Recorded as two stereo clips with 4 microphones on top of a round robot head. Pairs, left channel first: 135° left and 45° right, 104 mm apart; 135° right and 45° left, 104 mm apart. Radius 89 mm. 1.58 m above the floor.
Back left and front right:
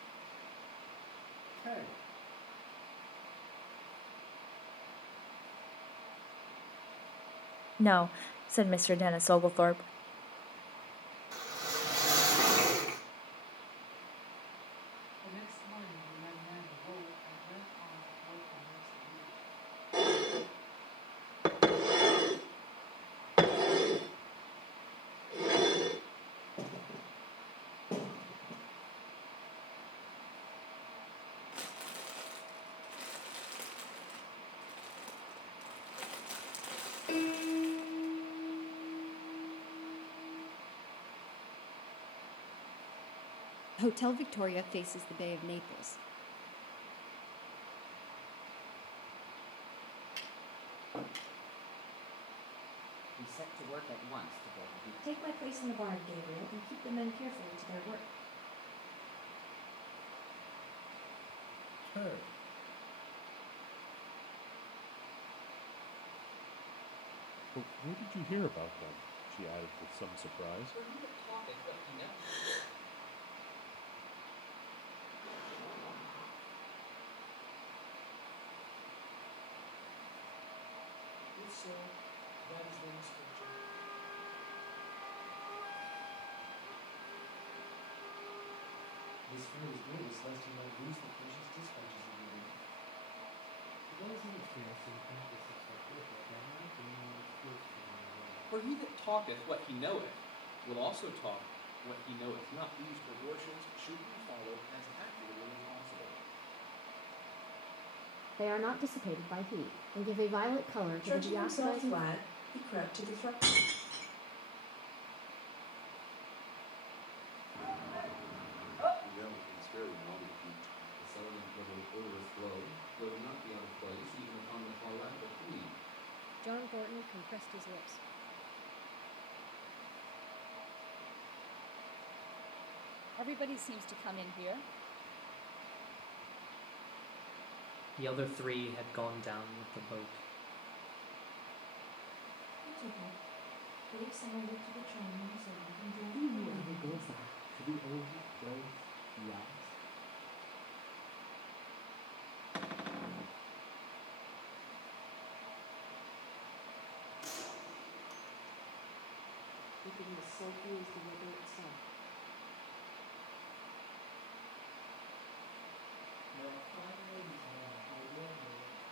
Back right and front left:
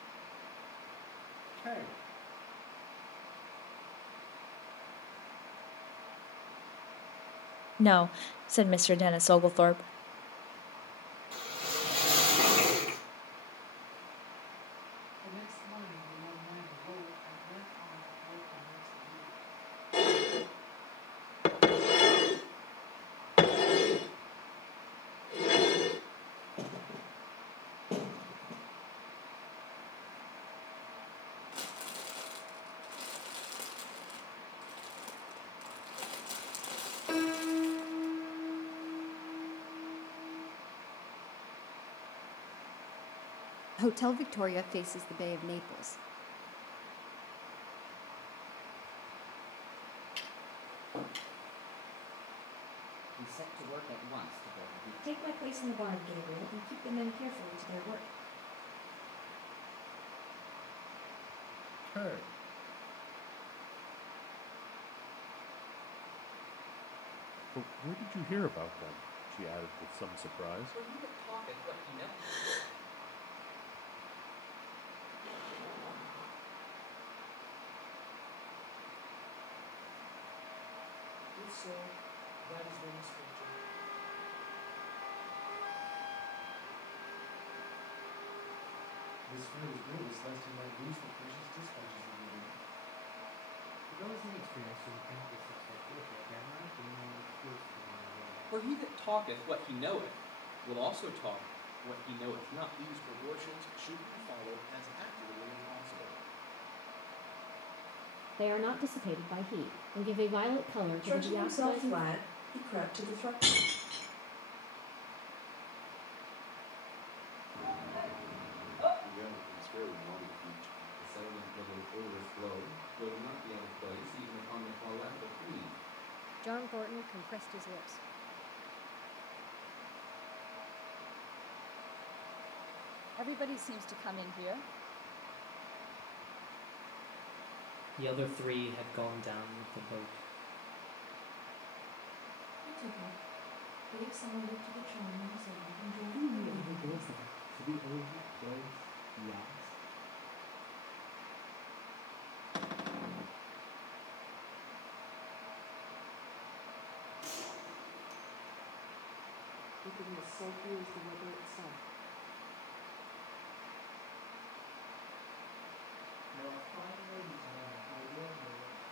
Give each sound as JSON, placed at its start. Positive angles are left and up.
{"t": 1.6, "sound": "a man speaking", "azimuth_deg": -20, "distance_m": 4.5}
{"t": 7.8, "sound": "a woman speaking", "azimuth_deg": -155, "distance_m": 0.5}
{"t": 11.3, "sound": "a whoosh", "azimuth_deg": 10, "distance_m": 2.5}
{"t": 15.2, "sound": "a woman speaking", "azimuth_deg": 70, "distance_m": 9.0}
{"t": 19.9, "sound": "dishes clattering", "azimuth_deg": -95, "distance_m": 1.3}
{"t": 26.6, "sound": "a thud", "azimuth_deg": 65, "distance_m": 2.0}
{"t": 31.5, "sound": "crumpling", "azimuth_deg": 30, "distance_m": 1.0}
{"t": 37.1, "sound": "a piano", "azimuth_deg": 140, "distance_m": 1.7}
{"t": 43.8, "sound": "a woman speaking", "azimuth_deg": 165, "distance_m": 0.6}
{"t": 50.2, "sound": "tapping", "azimuth_deg": 15, "distance_m": 4.0}
{"t": 53.2, "sound": "a man speaking", "azimuth_deg": 50, "distance_m": 2.5}
{"t": 55.0, "sound": "a woman speaking", "azimuth_deg": 20, "distance_m": 3.0}
{"t": 61.9, "sound": "a man speaking", "azimuth_deg": 145, "distance_m": 1.5}
{"t": 67.5, "sound": "a man speaking", "azimuth_deg": 160, "distance_m": 0.6}
{"t": 70.7, "sound": "a man speaking", "azimuth_deg": 105, "distance_m": 7.5}
{"t": 72.2, "sound": "a gasp", "azimuth_deg": 105, "distance_m": 9.5}
{"t": 75.2, "sound": "an explosion", "azimuth_deg": 75, "distance_m": 7.0}
{"t": 81.3, "sound": "a man speaking", "azimuth_deg": 115, "distance_m": 3.5}
{"t": 83.4, "sound": "a flute", "azimuth_deg": 30, "distance_m": 7.0}
{"t": 89.3, "sound": "a man speaking", "azimuth_deg": 90, "distance_m": 9.0}
{"t": 93.9, "sound": "a man speaking", "azimuth_deg": 125, "distance_m": 3.5}
{"t": 98.5, "sound": "a man speaking", "azimuth_deg": 85, "distance_m": 3.5}
{"t": 102.8, "sound": "a man speaking", "azimuth_deg": 10, "distance_m": 7.5}
{"t": 108.4, "sound": "a woman speaking", "azimuth_deg": 15, "distance_m": 1.0}
{"t": 111.0, "sound": "a woman speaking", "azimuth_deg": 80, "distance_m": 9.0}
{"t": 113.4, "sound": "breaking glass", "azimuth_deg": 20, "distance_m": 4.0}
{"t": 117.5, "sound": "a shout", "azimuth_deg": 20, "distance_m": 3.0}
{"t": 119.0, "sound": "a man speaking", "azimuth_deg": 75, "distance_m": 3.5}
{"t": 121.0, "sound": "a man speaking", "azimuth_deg": 85, "distance_m": 5.5}
{"t": 126.4, "sound": "a woman speaking", "azimuth_deg": -40, "distance_m": 0.7}
{"t": 133.2, "sound": "a woman speaking", "azimuth_deg": -5, "distance_m": 0.7}
{"t": 138.0, "sound": "a man speaking", "azimuth_deg": 50, "distance_m": 1.6}
{"t": 142.6, "sound": "a woman speaking", "azimuth_deg": 65, "distance_m": 8.0}
{"t": 146.1, "sound": "a man speaking", "azimuth_deg": 35, "distance_m": 2.0}
{"t": 152.6, "sound": "a cupboard door", "azimuth_deg": 25, "distance_m": 0.6}
{"t": 157.2, "sound": "a gunshot", "azimuth_deg": 45, "distance_m": 3.0}
{"t": 159.8, "sound": "a woman speaking", "azimuth_deg": 120, "distance_m": 2.0}
{"t": 166.3, "sound": "a man speaking", "azimuth_deg": 115, "distance_m": 9.0}